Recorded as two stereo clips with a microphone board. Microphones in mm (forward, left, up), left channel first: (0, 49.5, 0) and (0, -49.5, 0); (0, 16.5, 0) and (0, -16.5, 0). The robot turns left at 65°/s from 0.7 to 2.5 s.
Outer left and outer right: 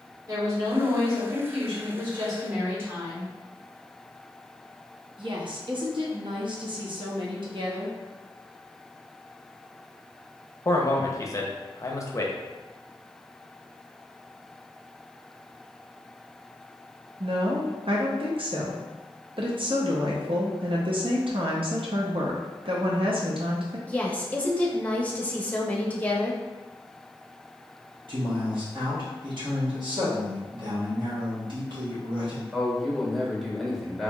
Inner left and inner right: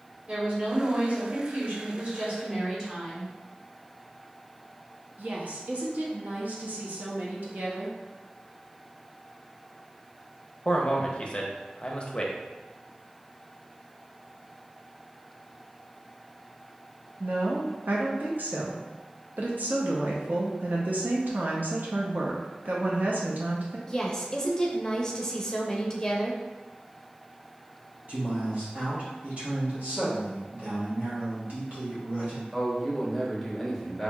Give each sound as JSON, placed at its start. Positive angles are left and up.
{"t": 0.3, "sound": "a woman speaking", "azimuth_deg": -40, "distance_m": 1.7}
{"t": 5.2, "sound": "a woman speaking", "side_deg": -55, "distance_m": 0.8}
{"t": 10.7, "sound": "a man speaking", "side_deg": 35, "distance_m": 0.6}
{"t": 17.2, "sound": "a woman speaking", "side_deg": -60, "distance_m": 0.6}
{"t": 23.9, "sound": "a woman speaking", "side_deg": 15, "distance_m": 0.8}
{"t": 28.1, "sound": "a man speaking", "side_deg": -55, "distance_m": 1.1}
{"t": 32.5, "sound": "a man speaking", "side_deg": 0, "distance_m": 1.0}